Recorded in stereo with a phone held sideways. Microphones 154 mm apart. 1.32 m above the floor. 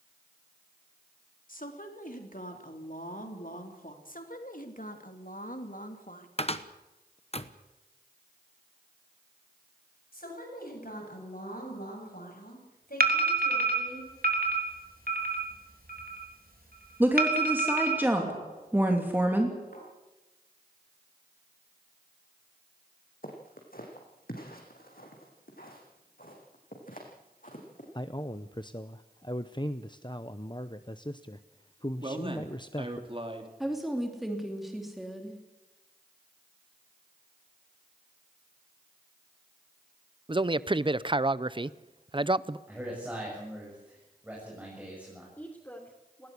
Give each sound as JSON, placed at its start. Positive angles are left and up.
{"t": 1.5, "sound": "a woman speaking", "side_deg": 65, "distance_m": 3.5}
{"t": 4.0, "sound": "a woman speaking", "side_deg": 65, "distance_m": 2.5}
{"t": 6.4, "sound": "a cupboard door", "side_deg": 40, "distance_m": 1.1}
{"t": 10.1, "sound": "a woman speaking", "side_deg": 75, "distance_m": 8.0}
{"t": 13.0, "sound": "an alarm", "side_deg": -70, "distance_m": 3.5}
{"t": 17.0, "sound": "a woman speaking", "side_deg": -15, "distance_m": 2.5}
{"t": 19.7, "sound": "a thud", "side_deg": 65, "distance_m": 8.5}
{"t": 23.2, "sound": "footsteps", "side_deg": 70, "distance_m": 4.5}
{"t": 27.9, "sound": "a man speaking", "side_deg": 30, "distance_m": 0.7}
{"t": 32.0, "sound": "a man speaking", "side_deg": -35, "distance_m": 3.0}
{"t": 33.6, "sound": "a woman speaking", "side_deg": 0, "distance_m": 3.0}
{"t": 40.3, "sound": "a man speaking", "side_deg": -35, "distance_m": 0.6}
{"t": 42.7, "sound": "a man speaking", "side_deg": -10, "distance_m": 8.0}
{"t": 45.4, "sound": "a woman speaking", "side_deg": 10, "distance_m": 3.0}